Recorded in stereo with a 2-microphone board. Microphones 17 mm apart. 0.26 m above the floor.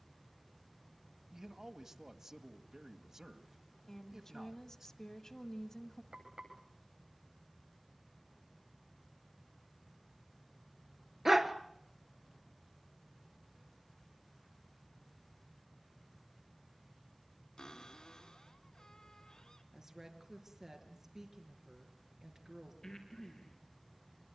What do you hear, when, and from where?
1.3 s a man speaking: 30° right (ahead or behind), 1.6 m
3.9 s a woman speaking: 40° left (ahead or behind), 1.7 m
6.1 s frying: 80° right, 10 m
11.2 s a dog barking: 20° right (ahead or behind), 1.3 m
17.6 s a cupboard door: 60° left (ahead or behind), 2.5 m
19.7 s a woman speaking: 25° right (ahead or behind), 4 m
22.8 s breathing: 35° left (ahead or behind), 5 m